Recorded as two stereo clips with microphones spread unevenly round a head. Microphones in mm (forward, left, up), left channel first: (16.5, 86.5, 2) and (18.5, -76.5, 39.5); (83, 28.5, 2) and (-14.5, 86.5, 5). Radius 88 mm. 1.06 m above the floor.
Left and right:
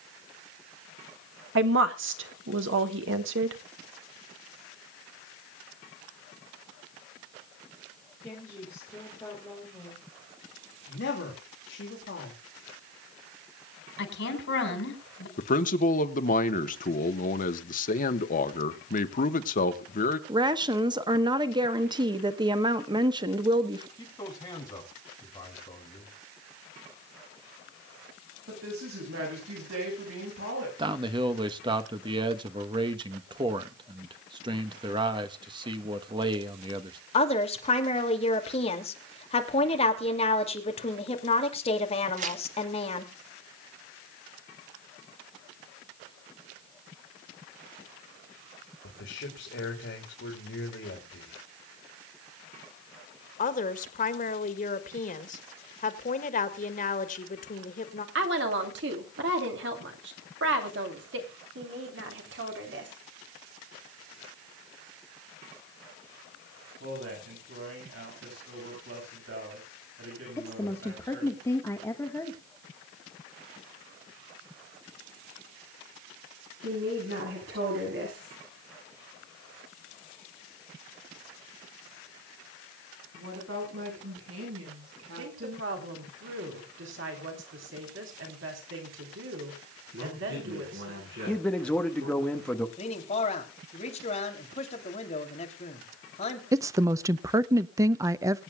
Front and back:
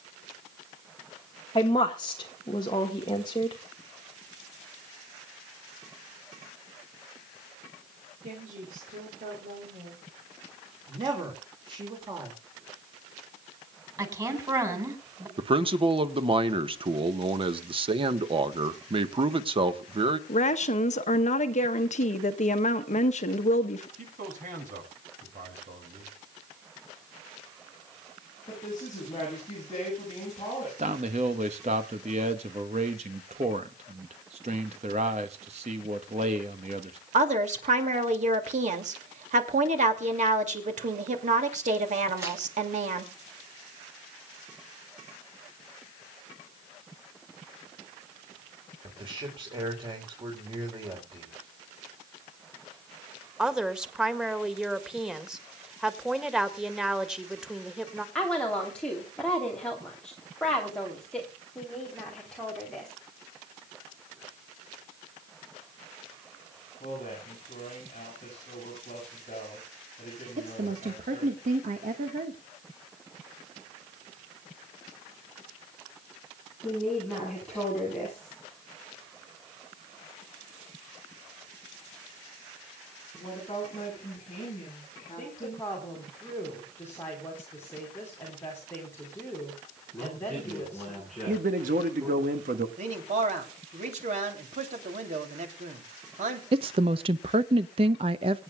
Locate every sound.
1.6 s a woman speaking: 90° right, 1.3 m
8.2 s a woman speaking: 170° left, 4 m
10.9 s a man speaking: 105° left, 3 m
14.0 s a woman speaking: 90° left, 4 m
15.4 s a man speaking: 110° left, 1.2 m
20.3 s a woman speaking: 20° right, 0.9 m
24.0 s a man speaking: 160° left, 6 m
28.5 s a man speaking: 100° right, 9.5 m
30.8 s a man speaking: 155° right, 1.0 m
37.1 s a woman speaking: 140° left, 2.5 m
42.2 s tearing paper: 140° right, 1.2 m
48.8 s a man speaking: 105° left, 3.5 m
53.4 s a woman speaking: 65° left, 1.7 m
58.1 s a woman speaking: 115° right, 3 m
61.5 s a woman speaking: 115° right, 3.5 m
66.8 s a man speaking: 85° right, 6 m
70.4 s a woman speaking: 160° left, 1.4 m
76.6 s a woman speaking: 120° right, 7.5 m
83.1 s a woman speaking: 100° right, 9 m
85.2 s a woman speaking: 110° right, 4 m
89.9 s a man speaking: 115° right, 9.5 m
91.3 s a man speaking: 175° left, 1.3 m
92.8 s a man speaking: 140° left, 3 m
96.5 s a woman speaking: 170° right, 0.5 m